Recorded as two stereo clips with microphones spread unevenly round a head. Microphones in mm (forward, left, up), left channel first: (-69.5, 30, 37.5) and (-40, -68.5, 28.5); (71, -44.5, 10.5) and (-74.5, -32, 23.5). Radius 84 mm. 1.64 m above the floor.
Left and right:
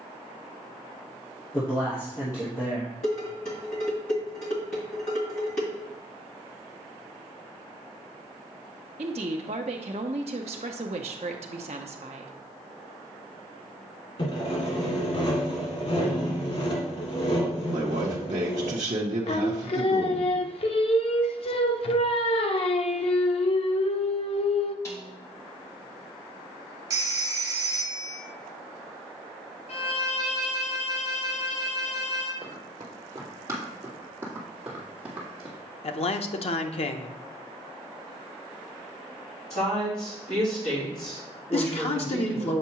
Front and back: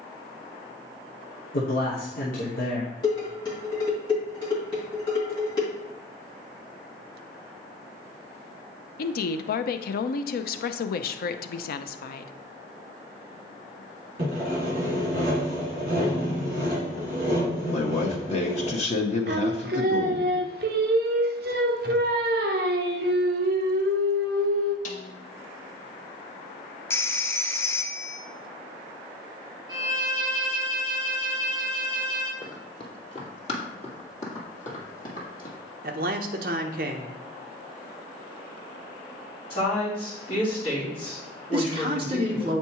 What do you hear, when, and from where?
1.5 s a man speaking: 35° left, 1.0 m
3.0 s dishes clattering: 65° left, 2.0 m
9.0 s a woman speaking: 25° right, 0.5 m
14.2 s sawing: 135° left, 1.9 m
17.7 s a man speaking: 45° right, 0.9 m
19.3 s singing: 140° left, 0.6 m
24.9 s a snare drum: 35° left, 0.6 m
26.9 s a phone ringing: 65° right, 0.5 m
29.7 s a violin: 110° left, 1.0 m
32.4 s running footsteps: 50° right, 1.8 m; by 35.5 s 20° left, 2.5 m
35.8 s a man speaking: 135° left, 0.6 m
39.5 s a woman speaking: 55° left, 3.5 m
41.5 s a man speaking: 115° left, 0.9 m